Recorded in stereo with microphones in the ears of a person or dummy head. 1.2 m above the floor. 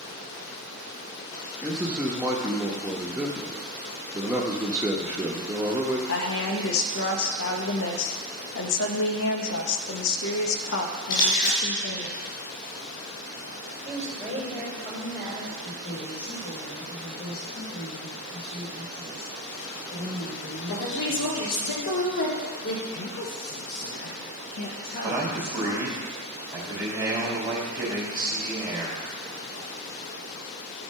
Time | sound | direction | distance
1.6 | a man speaking | 5° left (ahead or behind) | 1.1 m
6.1 | a woman speaking | 60° left (ahead or behind) | 1.1 m
11.1 | a camera shutter | 45° left (ahead or behind) | 3.5 m
13.8 | a woman speaking | 10° right (ahead or behind) | 3 m
15.6 | a woman speaking | 70° left (ahead or behind) | 3.5 m
20.7 | a woman speaking | 60° left (ahead or behind) | 3 m
22.9 | a woman speaking | 45° left (ahead or behind) | 1.3 m
25.0 | a man speaking | 25° right (ahead or behind) | 3 m